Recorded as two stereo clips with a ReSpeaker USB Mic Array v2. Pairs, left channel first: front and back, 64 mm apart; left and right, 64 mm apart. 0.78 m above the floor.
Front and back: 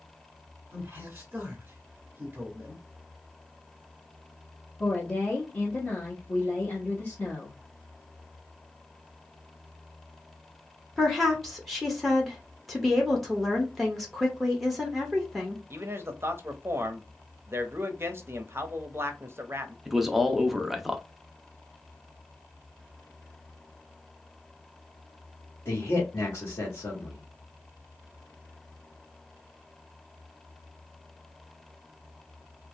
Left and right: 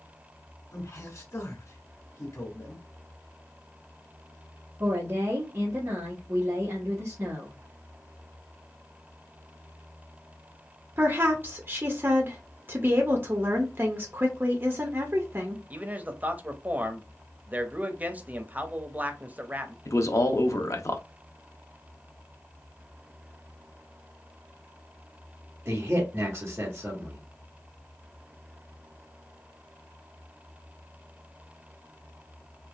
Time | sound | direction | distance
0.7 | a man speaking | 125° left | 1.4 m
4.8 | a woman speaking | 55° right | 1.1 m
11.0 | a woman speaking | 90° right | 0.9 m
15.7 | a man speaking | 145° right | 0.6 m
19.9 | a man speaking | 95° left | 0.7 m
25.6 | a man speaking | 35° right | 1.7 m